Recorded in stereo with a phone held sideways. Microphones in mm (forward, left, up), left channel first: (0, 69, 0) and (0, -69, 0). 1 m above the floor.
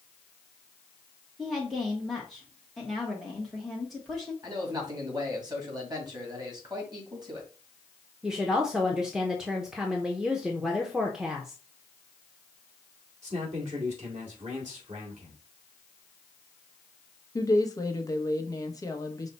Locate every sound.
1.4 s a woman speaking: centre (ahead or behind), 1.0 m
4.4 s a man speaking: 30° right (ahead or behind), 1.9 m
8.2 s a woman speaking: 5° right (ahead or behind), 0.7 m
13.2 s a man speaking: 55° right (ahead or behind), 1.9 m
17.4 s a woman speaking: 25° left (ahead or behind), 0.7 m